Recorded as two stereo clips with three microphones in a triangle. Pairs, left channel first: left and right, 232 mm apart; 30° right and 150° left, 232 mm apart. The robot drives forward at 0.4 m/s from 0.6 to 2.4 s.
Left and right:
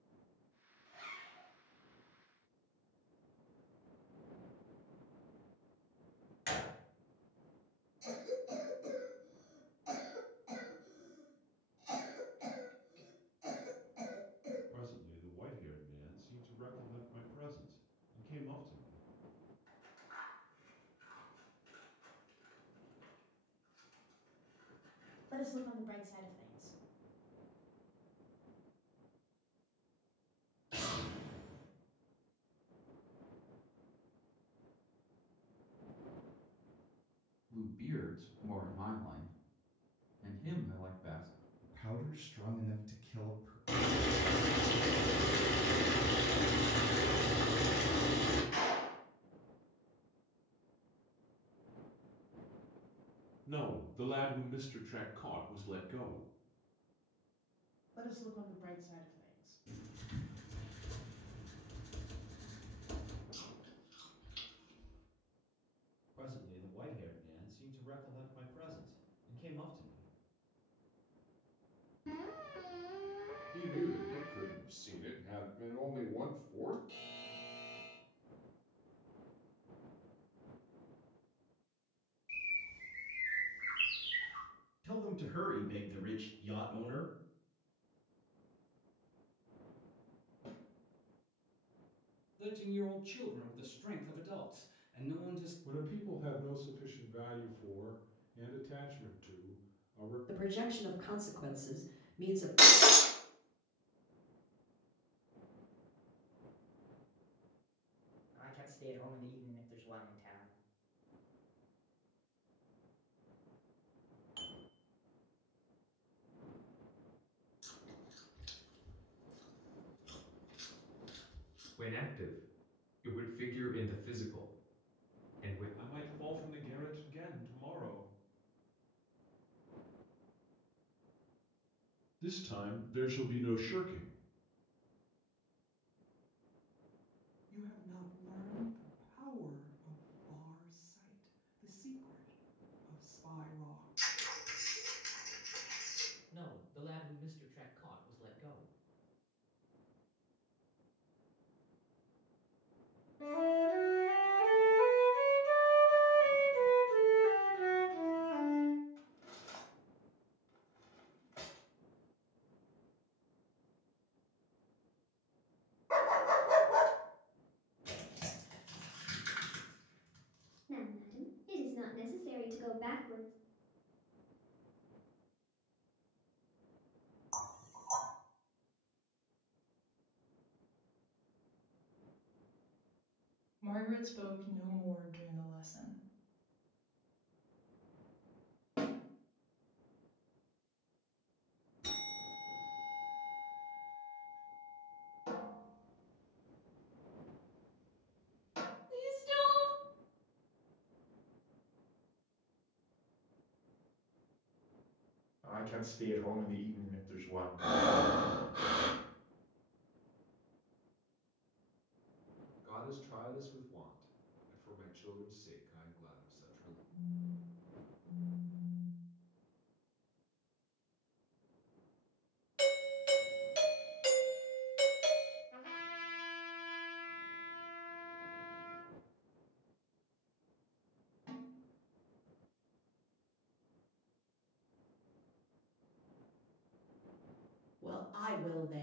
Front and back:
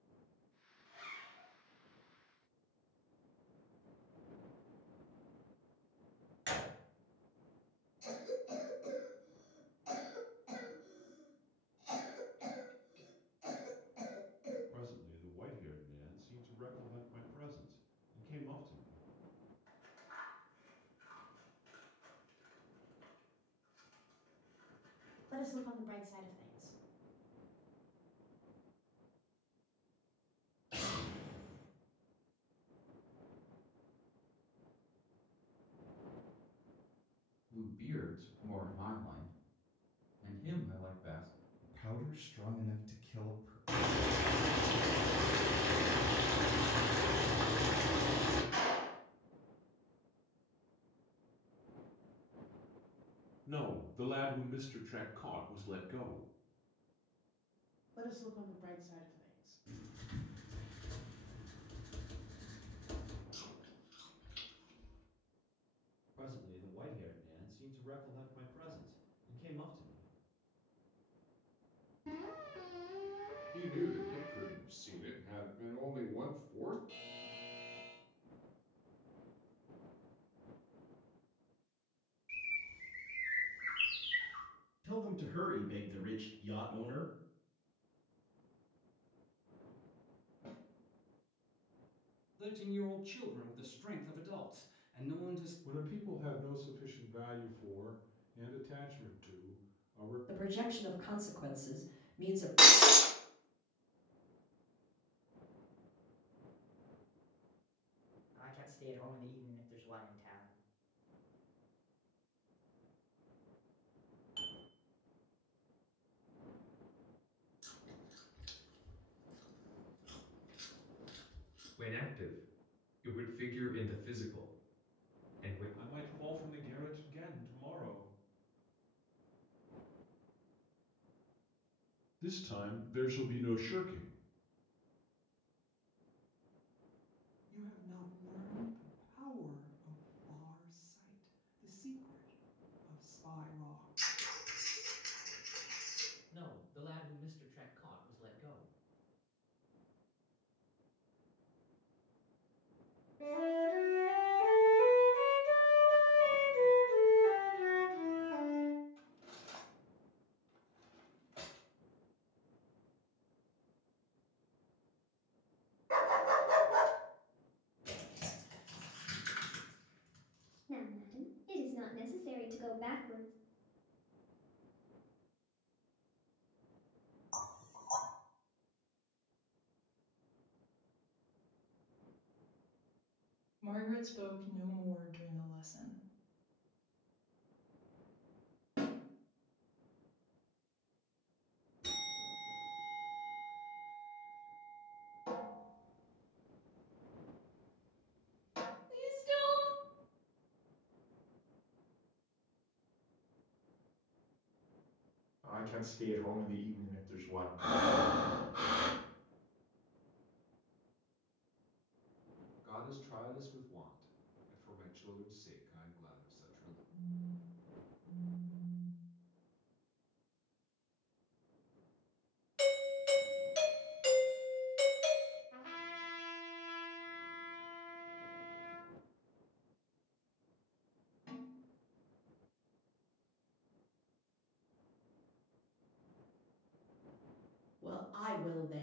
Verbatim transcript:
Presently the white-haired man seemed to recollect my presence, and came up to me. Let us look on the bright side of things. Bluebeard's more in my line. And him I like best. Powder strong enough to kill a per- No, the lad whom Mister Trek caught was let go. Let us look on the bright side of things. Presently the white-haired man seemed to recollect my presence, and came up to me. He knew that we couldn't have seen it had it been only one-fourth. Tell them to hurry, begged the rich yacht owner. Thirteen-year-old children with the strength of adults, and no one to... When a people have no sufficient value for, and attachment to, a... Re- the projection of consequences means a... I can't stay at home in the evening if there's one in town. When active, it would figure in the physical. And when I might fall from the garret again tomorrow. This time there shall be no shirking. You have not learned the power of far sight, the secret of Spy Rock. No, the lad whom Mister Trek caught was let go. Now, madam, it is not necessary to go backwards. Margaret spoke no more during the lesson. Please don't! I can't stay at home in the evening if there's one. God has tried us with want, and for my children's sake I am glad of such relief. Well, I will then.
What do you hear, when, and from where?
0.8 s a zipper: 90° left, 1.9 m; by 1.5 s 100° left, 1.9 m
6.5 s a gunshot: 125° left, 0.6 m
8.0 s a cough: 160° right, 1.7 m
14.7 s a man speaking: 65° left, 1.0 m
19.7 s scissors: 160° left, 0.9 m
25.3 s a woman speaking: 150° left, 0.9 m
30.7 s an explosion: 145° right, 0.9 m
37.5 s a man speaking: 170° right, 1.4 m
41.6 s a man speaking: 45° right, 1.0 m
43.7 s boiling: 80° left, 0.7 m
48.5 s a clap: 145° left, 1.8 m
53.5 s a man speaking: 115° left, 1.2 m
58.0 s a woman speaking: 140° left, 1.1 m
59.7 s writing: 145° left, 1.2 m
63.3 s chewing: 155° left, 1.9 m
66.2 s a man speaking: 145° left, 1.9 m
72.1 s a squeak: 100° left, 1.2 m
73.5 s a man speaking: 105° left, 1.5 m
76.9 s a buzzer: 160° right, 0.9 m
82.3 s a bird: 140° right, 1.5 m
84.8 s a man speaking: 140° left, 1.9 m
90.5 s a snare drum: 80° left, 0.5 m
92.4 s a man speaking: 90° left, 1.1 m
95.6 s a man speaking: 105° left, 1.3 m
100.3 s a man speaking: 135° right, 1.2 m
102.6 s breaking glass: 120° right, 0.7 m
108.3 s a man speaking: 150° left, 1.3 m
114.4 s dishes clattering: 60° right, 0.6 m
117.6 s chewing: 145° left, 0.7 m
121.8 s a man speaking: 170° left, 1.8 m
125.8 s a man speaking: 100° left, 1.7 m
132.2 s a man speaking: 100° left, 1.0 m
137.5 s a woman speaking: 170° right, 1.4 m
144.0 s scissors: 110° left, 0.8 m
146.3 s a man speaking: 155° left, 1.8 m
153.2 s a flute: 95° left, 0.9 m
159.0 s cutlery clinking: 145° left, 0.5 m
165.9 s a dog barking: 165° left, 0.7 m
167.8 s tearing paper: 170° right, 1.7 m
170.7 s a woman speaking: 150° right, 1.1 m
177.3 s knocking: 10° right, 0.7 m
183.6 s a woman speaking: 165° left, 1.6 m
188.8 s a snare drum: 175° left, 0.6 m
191.8 s a bell: 115° left, 0.9 m
195.3 s a cupboard door: 115° left, 1.2 m
198.9 s crying: 155° right, 1.2 m
205.4 s a man speaking: 160° left, 1.3 m
207.6 s breathing: 155° right, 1.4 m
212.6 s a man speaking: 140° left, 1.6 m
216.9 s a phone buzzing: 110° left, 0.6 m
222.6 s a doorbell: 110° right, 1.3 m
225.5 s a trumpet: 115° left, 0.7 m
231.3 s a snare drum: 170° right, 1.6 m
237.8 s a woman speaking: 105° left, 1.9 m